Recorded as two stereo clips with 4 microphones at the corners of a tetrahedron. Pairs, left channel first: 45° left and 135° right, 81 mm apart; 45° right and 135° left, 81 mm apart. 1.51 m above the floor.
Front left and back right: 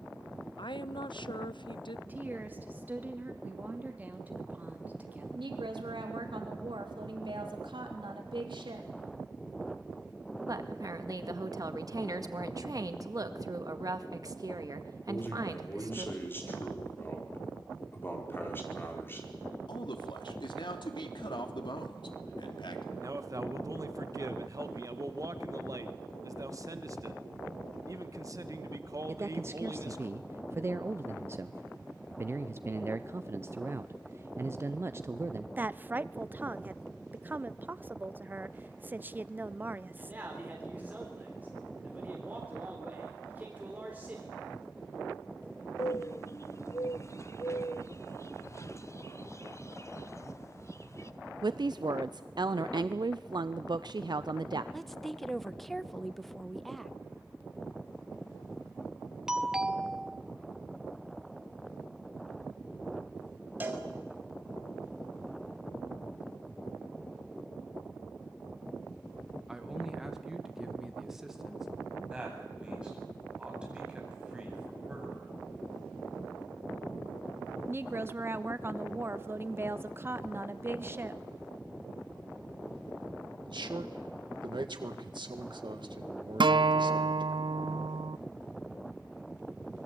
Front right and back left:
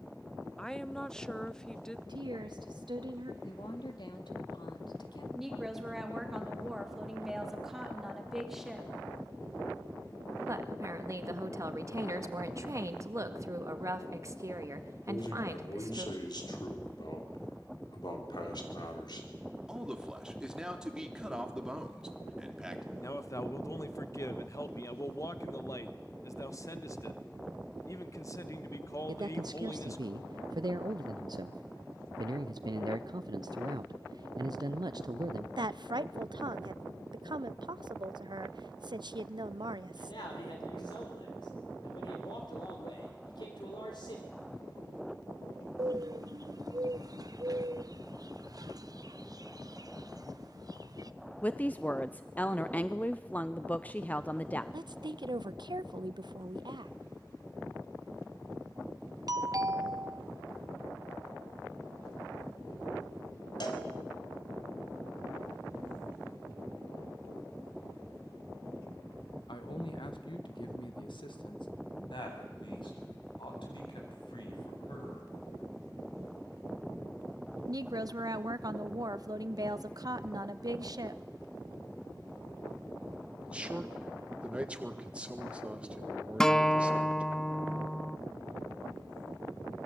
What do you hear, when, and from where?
0.6 s a woman speaking: 35° left, 0.6 m
2.1 s a woman speaking: 160° left, 1.6 m
3.4 s a woman speaking: 65° right, 2 m
5.3 s a woman speaking: 140° right, 3.5 m
10.5 s a woman speaking: 175° right, 1.9 m
15.1 s a man speaking: 20° right, 4.5 m
19.7 s a man speaking: 55° left, 3 m
23.0 s a man speaking: 95° right, 1.2 m
29.1 s a man speaking: 165° left, 0.5 m
35.6 s a woman speaking: 160° left, 0.7 m
40.0 s a man speaking: 65° right, 4 m
45.8 s a bird: 95° left, 0.7 m
51.4 s a woman speaking: 115° right, 0.6 m
54.7 s a woman speaking: 130° left, 0.7 m
59.3 s a doorbell: 145° left, 0.7 m
63.6 s a cowbell: 70° right, 3 m
69.5 s a man speaking: 50° right, 2 m
72.1 s a man speaking: 55° right, 8.5 m
77.7 s a woman speaking: 170° left, 1.0 m
83.4 s a man speaking: 150° right, 2.0 m
86.4 s a guitar: 125° right, 0.5 m